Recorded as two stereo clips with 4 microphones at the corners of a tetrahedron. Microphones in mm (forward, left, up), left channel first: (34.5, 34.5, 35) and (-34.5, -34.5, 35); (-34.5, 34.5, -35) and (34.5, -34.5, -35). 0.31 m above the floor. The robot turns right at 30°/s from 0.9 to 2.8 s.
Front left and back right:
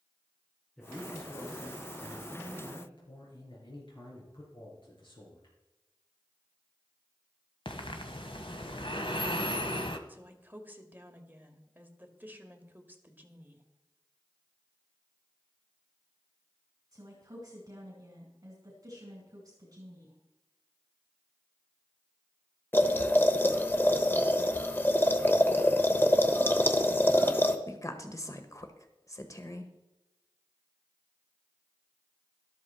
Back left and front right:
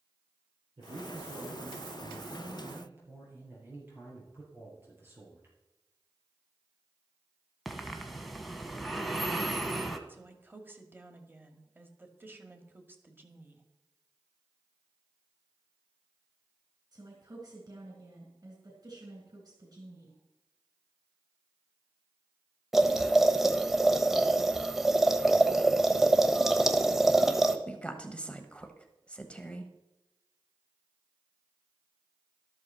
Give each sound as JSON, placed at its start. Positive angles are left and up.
{"t": 0.8, "sound": "a man speaking", "azimuth_deg": -40, "distance_m": 5.0}
{"t": 7.7, "sound": "breathing", "azimuth_deg": 40, "distance_m": 1.2}
{"t": 10.1, "sound": "a woman speaking", "azimuth_deg": -85, "distance_m": 1.4}
{"t": 16.9, "sound": "a woman speaking", "azimuth_deg": -85, "distance_m": 3.0}
{"t": 22.7, "sound": "boiling", "azimuth_deg": 30, "distance_m": 1.0}
{"t": 27.7, "sound": "a woman speaking", "azimuth_deg": 65, "distance_m": 1.1}